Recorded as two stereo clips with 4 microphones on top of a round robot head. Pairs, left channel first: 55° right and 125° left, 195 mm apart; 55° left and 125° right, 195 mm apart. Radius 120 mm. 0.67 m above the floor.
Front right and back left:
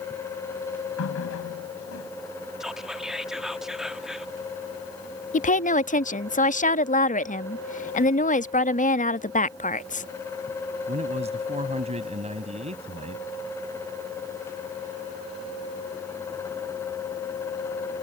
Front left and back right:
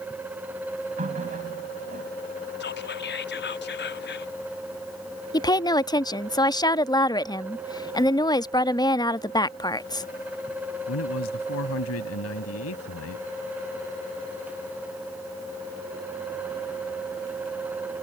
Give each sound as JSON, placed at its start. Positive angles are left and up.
{"t": 1.0, "sound": "a running tap", "azimuth_deg": -70}
{"t": 2.6, "sound": "whispering", "azimuth_deg": 40}
{"t": 5.3, "sound": "a woman speaking", "azimuth_deg": -10}
{"t": 10.9, "sound": "a man speaking", "azimuth_deg": 65}